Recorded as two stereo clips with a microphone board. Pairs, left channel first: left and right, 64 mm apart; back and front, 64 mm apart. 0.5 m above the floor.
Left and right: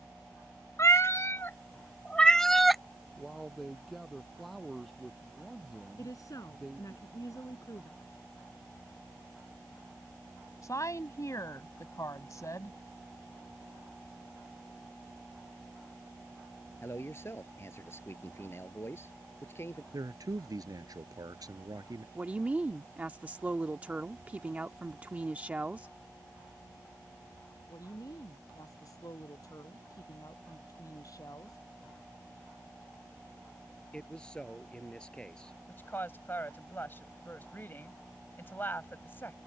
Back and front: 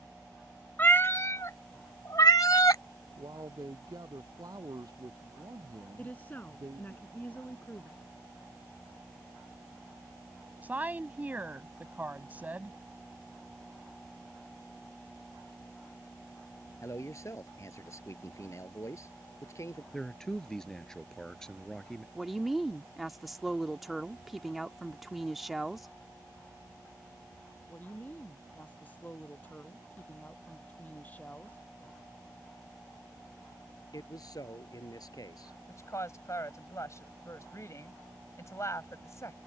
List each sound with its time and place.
0.8 s a cat meowing: 125° left; by 2.8 s 175° right
3.2 s a man speaking: 5° left
6.0 s a woman speaking: 115° left
10.6 s a woman speaking: 65° left
16.8 s a man speaking: 140° left
19.9 s a man speaking: 100° right
22.1 s a woman speaking: 85° right
27.7 s a woman speaking: 115° left
33.9 s a man speaking: 170° left
35.7 s a woman speaking: 145° left